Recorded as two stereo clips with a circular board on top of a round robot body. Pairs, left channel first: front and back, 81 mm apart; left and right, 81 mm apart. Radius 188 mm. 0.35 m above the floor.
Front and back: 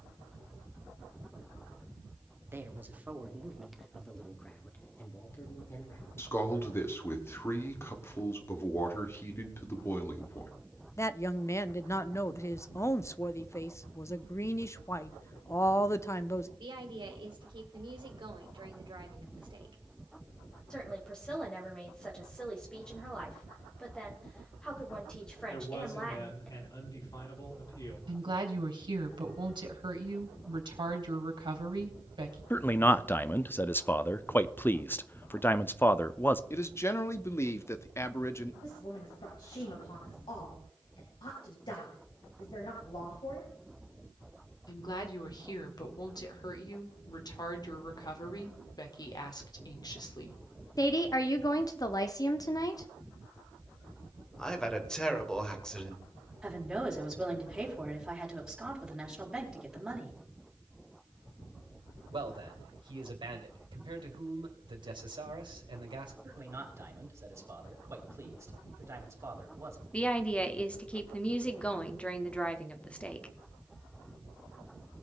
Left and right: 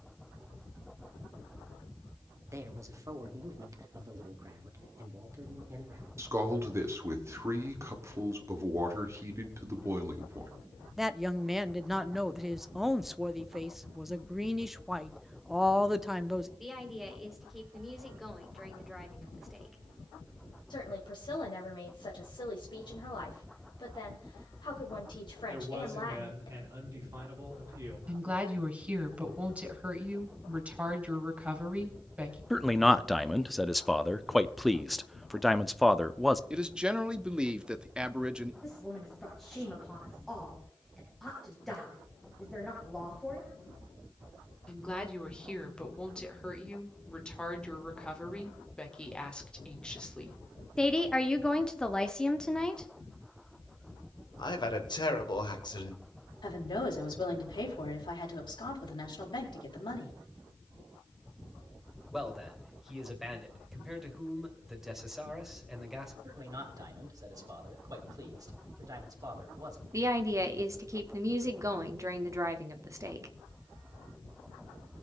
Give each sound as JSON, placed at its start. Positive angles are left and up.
{"t": 2.5, "sound": "a man speaking", "azimuth_deg": -130, "distance_m": 2.0}
{"t": 6.2, "sound": "a man speaking", "azimuth_deg": -50, "distance_m": 2.0}
{"t": 11.0, "sound": "a woman speaking", "azimuth_deg": -5, "distance_m": 0.9}
{"t": 16.6, "sound": "a woman speaking", "azimuth_deg": -175, "distance_m": 2.5}
{"t": 20.7, "sound": "a woman speaking", "azimuth_deg": 80, "distance_m": 2.0}
{"t": 25.5, "sound": "a man speaking", "azimuth_deg": -35, "distance_m": 5.0}
{"t": 28.1, "sound": "a woman speaking", "azimuth_deg": -160, "distance_m": 3.0}
{"t": 32.5, "sound": "a man speaking", "azimuth_deg": 0, "distance_m": 0.8}
{"t": 36.5, "sound": "a man speaking", "azimuth_deg": -20, "distance_m": 1.0}
{"t": 38.6, "sound": "a woman speaking", "azimuth_deg": 5, "distance_m": 4.0}
{"t": 44.7, "sound": "a woman speaking", "azimuth_deg": 15, "distance_m": 2.0}
{"t": 50.8, "sound": "a woman speaking", "azimuth_deg": 10, "distance_m": 1.2}
{"t": 54.4, "sound": "a man speaking", "azimuth_deg": 80, "distance_m": 2.0}
{"t": 56.4, "sound": "a woman speaking", "azimuth_deg": 100, "distance_m": 4.5}
{"t": 62.1, "sound": "a man speaking", "azimuth_deg": -175, "distance_m": 3.0}
{"t": 66.2, "sound": "a man speaking", "azimuth_deg": -125, "distance_m": 3.0}
{"t": 69.9, "sound": "a woman speaking", "azimuth_deg": -70, "distance_m": 1.6}